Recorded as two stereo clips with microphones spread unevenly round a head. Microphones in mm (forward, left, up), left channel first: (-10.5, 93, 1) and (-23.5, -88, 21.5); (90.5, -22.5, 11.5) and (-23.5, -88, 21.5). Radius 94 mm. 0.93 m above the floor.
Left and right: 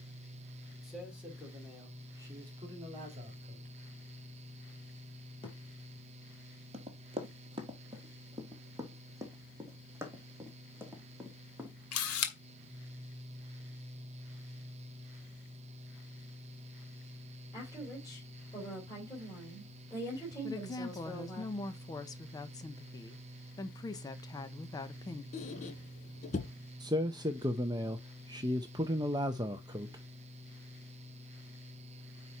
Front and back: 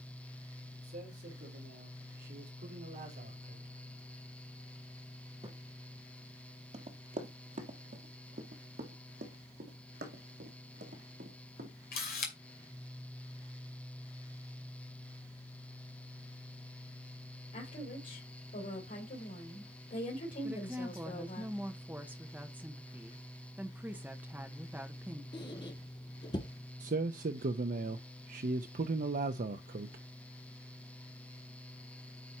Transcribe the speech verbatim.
So said Gouvernail, she was pulling a lazar code. After which, over a pint of wine, they entertained themselves for a while. Example has no more force without sympathy than precept had without opinion. Sir, said Gouvernail, she is put in a lazar coat.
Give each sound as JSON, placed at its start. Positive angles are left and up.
{"t": 0.8, "sound": "a man speaking", "azimuth_deg": 175, "distance_m": 4.0}
{"t": 5.4, "sound": "a thud", "azimuth_deg": 155, "distance_m": 2.0}
{"t": 6.7, "sound": "running footsteps", "azimuth_deg": -135, "distance_m": 1.3}
{"t": 11.9, "sound": "a camera shutter", "azimuth_deg": 75, "distance_m": 2.0}
{"t": 17.5, "sound": "a woman speaking", "azimuth_deg": 10, "distance_m": 3.0}
{"t": 20.4, "sound": "a woman speaking", "azimuth_deg": 130, "distance_m": 1.0}
{"t": 25.3, "sound": "a squeak", "azimuth_deg": 70, "distance_m": 0.9}
{"t": 26.8, "sound": "a man speaking", "azimuth_deg": -165, "distance_m": 0.6}